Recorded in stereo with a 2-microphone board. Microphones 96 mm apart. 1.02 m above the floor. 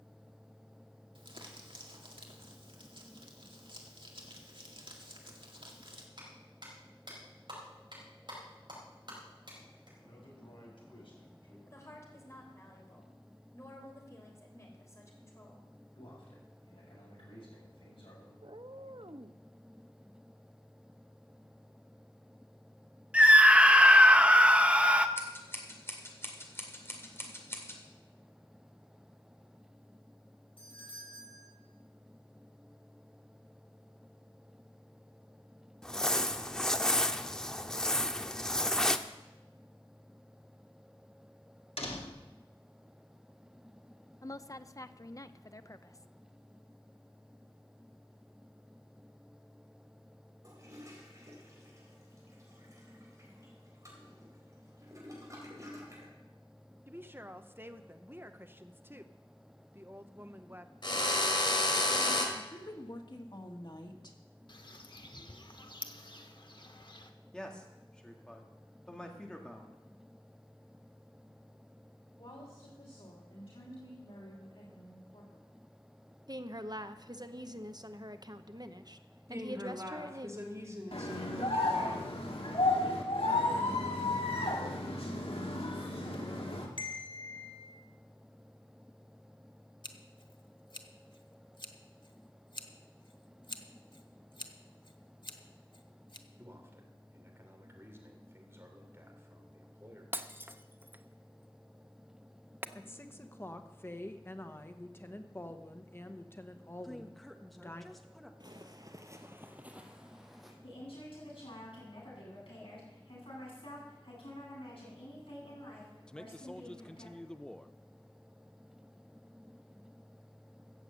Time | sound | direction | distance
1.1 | crumpling | 60° right (ahead or behind) | 2.0 m
6.2 | a clap | 55° right (ahead or behind) | 5 m
10.0 | a man speaking | 65° left (ahead or behind) | 5.5 m
11.7 | a woman speaking | 30° left (ahead or behind) | 3.5 m
15.9 | a man speaking | 65° left (ahead or behind) | 7 m
18.4 | a cat meowing | 70° right (ahead or behind) | 0.5 m
23.1 | a scream | 10° right (ahead or behind) | 0.7 m
25.2 | scissors | 25° left (ahead or behind) | 2 m
30.6 | a doorbell | 70° left (ahead or behind) | 9.5 m
35.8 | crumpling | 5° left (ahead or behind) | 0.7 m
41.8 | a door slam | 80° left | 1.5 m
44.2 | a woman speaking | 35° left (ahead or behind) | 0.5 m
50.4 | a toilet flushing | 35° right (ahead or behind) | 4 m
56.9 | a woman speaking | 25° right (ahead or behind) | 0.7 m
60.8 | a drill | 55° left (ahead or behind) | 2 m
62.4 | a woman speaking | 50° left (ahead or behind) | 1.6 m
64.5 | a bird | 55° left (ahead or behind) | 1.0 m
67.3 | a man speaking | 10° left (ahead or behind) | 1.9 m
72.2 | a woman speaking | 75° left (ahead or behind) | 3 m
76.3 | a woman speaking | 45° right (ahead or behind) | 0.7 m
79.3 | a woman speaking | 30° right (ahead or behind) | 3 m
80.9 | a scream | 80° left | 2 m
86.8 | a bell | 60° left (ahead or behind) | 2 m
89.8 | scissors | 55° left (ahead or behind) | 1.0 m
96.4 | a man speaking | 25° right (ahead or behind) | 3 m
100.1 | breaking glass | 20° right (ahead or behind) | 0.6 m
102.8 | a woman speaking | 25° left (ahead or behind) | 1.0 m
106.8 | a woman speaking | centre (ahead or behind) | 1.4 m
108.4 | footsteps | 50° right (ahead or behind) | 1.5 m
110.6 | a woman speaking | 70° left (ahead or behind) | 8 m
116.1 | a man speaking | 10° left (ahead or behind) | 0.6 m